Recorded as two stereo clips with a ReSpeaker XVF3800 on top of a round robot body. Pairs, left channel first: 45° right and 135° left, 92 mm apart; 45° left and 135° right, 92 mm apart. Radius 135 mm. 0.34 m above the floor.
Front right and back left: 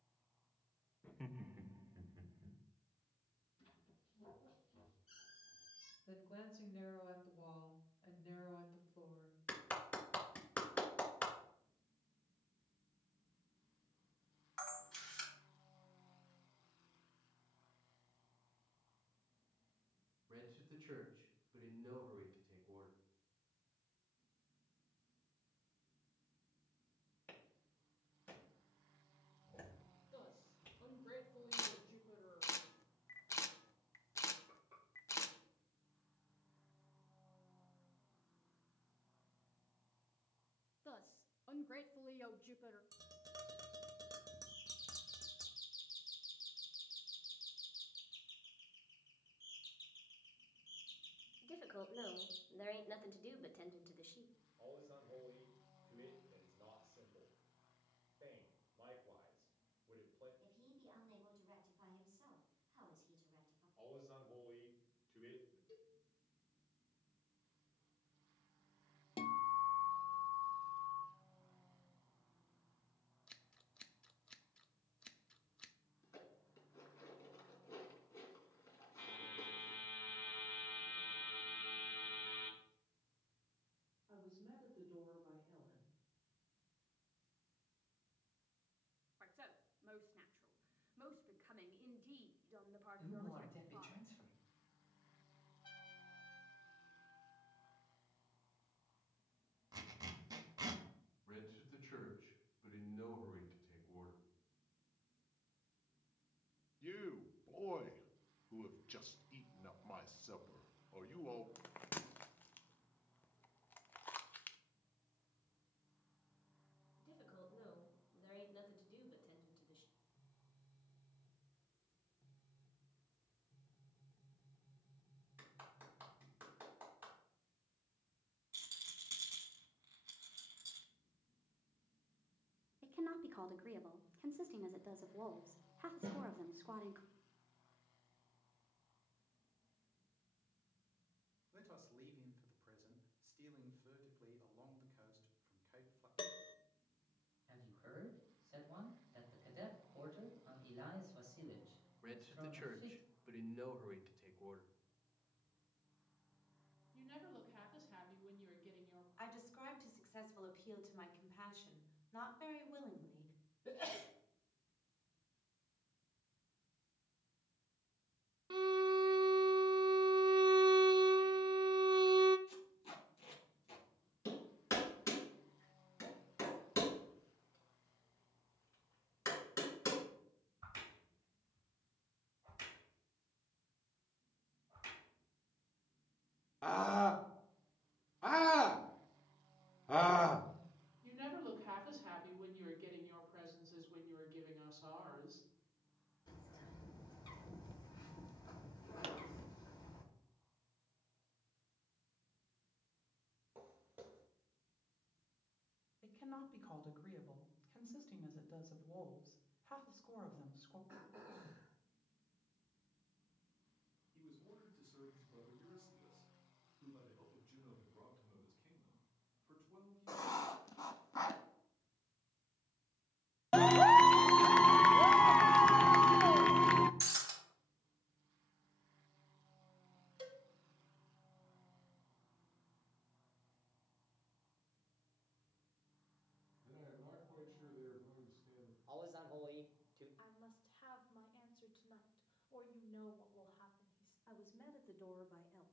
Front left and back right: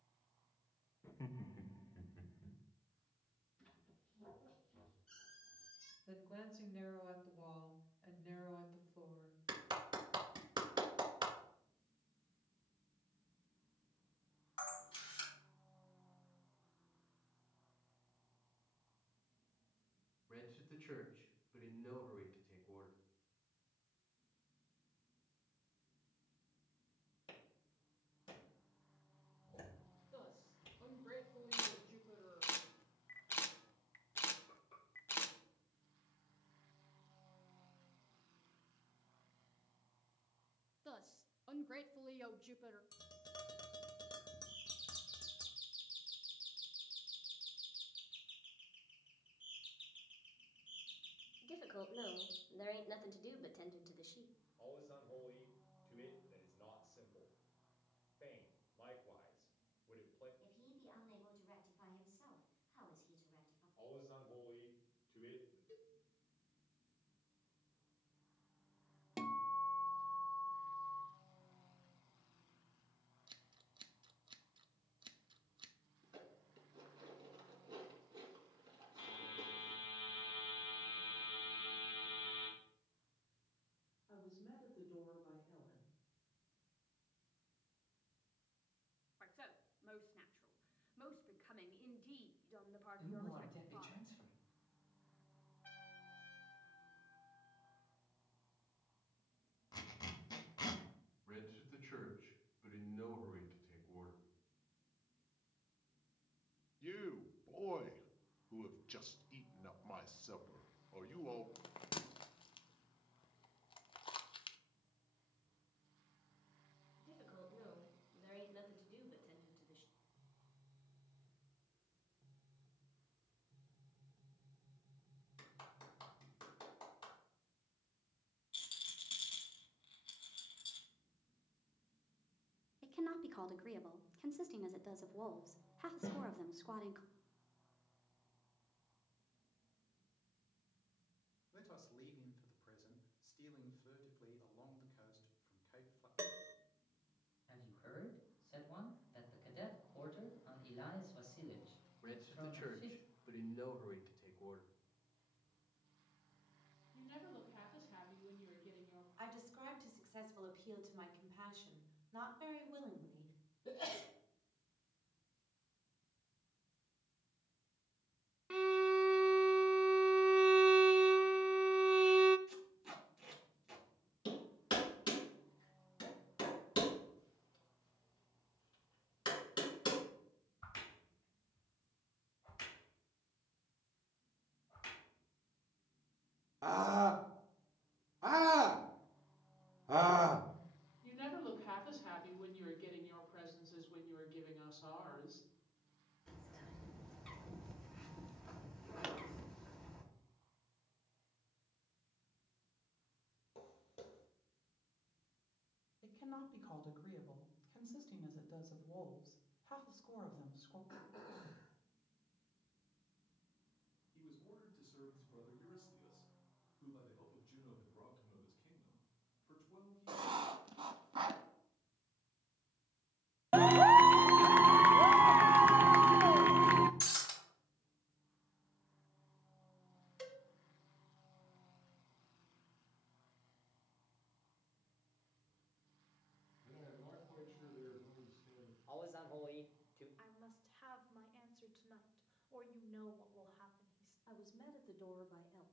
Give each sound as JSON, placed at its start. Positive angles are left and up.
{"t": 1.0, "sound": "laughter", "azimuth_deg": 10, "distance_m": 0.9}
{"t": 3.6, "sound": "a squeak", "azimuth_deg": -35, "distance_m": 4.5}
{"t": 6.1, "sound": "a woman speaking", "azimuth_deg": -35, "distance_m": 3.5}
{"t": 9.5, "sound": "a clap", "azimuth_deg": -110, "distance_m": 2.0}
{"t": 14.6, "sound": "a camera shutter", "azimuth_deg": 40, "distance_m": 4.5}
{"t": 20.3, "sound": "a man speaking", "azimuth_deg": 120, "distance_m": 1.8}
{"t": 27.3, "sound": "a clap", "azimuth_deg": 25, "distance_m": 3.0}
{"t": 30.1, "sound": "a woman speaking", "azimuth_deg": -25, "distance_m": 3.5}
{"t": 31.5, "sound": "a camera shutter", "azimuth_deg": -5, "distance_m": 0.9}
{"t": 34.5, "sound": "frying", "azimuth_deg": 70, "distance_m": 4.5}
{"t": 40.9, "sound": "a woman speaking", "azimuth_deg": -55, "distance_m": 0.8}
{"t": 42.9, "sound": "tapping", "azimuth_deg": 85, "distance_m": 0.7}
{"t": 44.5, "sound": "a doorbell", "azimuth_deg": -65, "distance_m": 2.0}
{"t": 51.4, "sound": "a woman speaking", "azimuth_deg": 15, "distance_m": 1.4}
{"t": 54.6, "sound": "a man speaking", "azimuth_deg": 90, "distance_m": 3.0}
{"t": 60.4, "sound": "a woman speaking", "azimuth_deg": 95, "distance_m": 4.0}
{"t": 63.8, "sound": "a man speaking", "azimuth_deg": 45, "distance_m": 2.5}
{"t": 65.7, "sound": "a cowbell", "azimuth_deg": -15, "distance_m": 4.5}
{"t": 69.2, "sound": "a guitar", "azimuth_deg": -50, "distance_m": 0.6}
{"t": 73.3, "sound": "scissors", "azimuth_deg": -125, "distance_m": 0.7}
{"t": 76.0, "sound": "dishes clattering", "azimuth_deg": -95, "distance_m": 3.0}
{"t": 79.0, "sound": "a buzzer", "azimuth_deg": 25, "distance_m": 4.0}
{"t": 84.1, "sound": "a woman speaking", "azimuth_deg": 80, "distance_m": 4.0}
{"t": 89.2, "sound": "a woman speaking", "azimuth_deg": 100, "distance_m": 1.5}
{"t": 93.0, "sound": "a man speaking", "azimuth_deg": 20, "distance_m": 4.0}
{"t": 95.6, "sound": "a trumpet", "azimuth_deg": -25, "distance_m": 1.8}
{"t": 99.7, "sound": "a zipper", "azimuth_deg": 90, "distance_m": 0.9}
{"t": 101.3, "sound": "a man speaking", "azimuth_deg": -20, "distance_m": 4.0}
{"t": 106.8, "sound": "a man speaking", "azimuth_deg": -5, "distance_m": 1.0}
{"t": 111.5, "sound": "a bell", "azimuth_deg": 25, "distance_m": 0.5}
{"t": 117.0, "sound": "a woman speaking", "azimuth_deg": -25, "distance_m": 4.5}
{"t": 119.9, "sound": "a phone buzzing", "azimuth_deg": -100, "distance_m": 1.3}
{"t": 125.4, "sound": "a clap", "azimuth_deg": 65, "distance_m": 3.5}
{"t": 128.5, "sound": "a rattle", "azimuth_deg": 75, "distance_m": 0.6}
{"t": 132.8, "sound": "a woman speaking", "azimuth_deg": 145, "distance_m": 1.1}
{"t": 136.0, "sound": "a snare drum", "azimuth_deg": 95, "distance_m": 5.0}
{"t": 141.5, "sound": "a man speaking", "azimuth_deg": 80, "distance_m": 1.9}
{"t": 146.2, "sound": "a piano", "azimuth_deg": -75, "distance_m": 0.7}
{"t": 147.5, "sound": "a man speaking", "azimuth_deg": 85, "distance_m": 4.5}
{"t": 152.0, "sound": "a man speaking", "azimuth_deg": 50, "distance_m": 1.4}
{"t": 156.9, "sound": "a woman speaking", "azimuth_deg": 45, "distance_m": 2.5}
{"t": 159.2, "sound": "a woman speaking", "azimuth_deg": -95, "distance_m": 2.5}
{"t": 163.7, "sound": "a sneeze", "azimuth_deg": 25, "distance_m": 3.0}
{"t": 168.5, "sound": "a violin", "azimuth_deg": 150, "distance_m": 0.6}
{"t": 172.5, "sound": "tape being pulled", "azimuth_deg": -50, "distance_m": 3.0}
{"t": 174.2, "sound": "hammering", "azimuth_deg": 15, "distance_m": 3.5}
{"t": 180.6, "sound": "a crack", "azimuth_deg": 85, "distance_m": 5.0}
{"t": 186.6, "sound": "a scream", "azimuth_deg": -115, "distance_m": 1.0}
{"t": 191.0, "sound": "a woman speaking", "azimuth_deg": 80, "distance_m": 3.5}
{"t": 196.3, "sound": "a bird", "azimuth_deg": -35, "distance_m": 2.0}
{"t": 199.0, "sound": "a pop", "azimuth_deg": 145, "distance_m": 0.5}
{"t": 203.6, "sound": "footsteps", "azimuth_deg": 65, "distance_m": 0.6}
{"t": 206.0, "sound": "a woman speaking", "azimuth_deg": 25, "distance_m": 2.0}
{"t": 210.9, "sound": "throat clearing", "azimuth_deg": 70, "distance_m": 3.0}
{"t": 214.1, "sound": "a man speaking", "azimuth_deg": 70, "distance_m": 5.0}
{"t": 220.1, "sound": "writing", "azimuth_deg": -100, "distance_m": 0.5}
{"t": 223.5, "sound": "a clap", "azimuth_deg": -110, "distance_m": 0.6}
{"t": 227.0, "sound": "breaking glass", "azimuth_deg": 80, "distance_m": 2.5}
{"t": 230.2, "sound": "a cowbell", "azimuth_deg": 130, "distance_m": 1.4}
{"t": 236.6, "sound": "a man speaking", "azimuth_deg": 100, "distance_m": 3.0}
{"t": 238.9, "sound": "a man speaking", "azimuth_deg": 105, "distance_m": 1.3}
{"t": 240.2, "sound": "a woman speaking", "azimuth_deg": -45, "distance_m": 2.0}
{"t": 244.3, "sound": "a woman speaking", "azimuth_deg": 15, "distance_m": 1.6}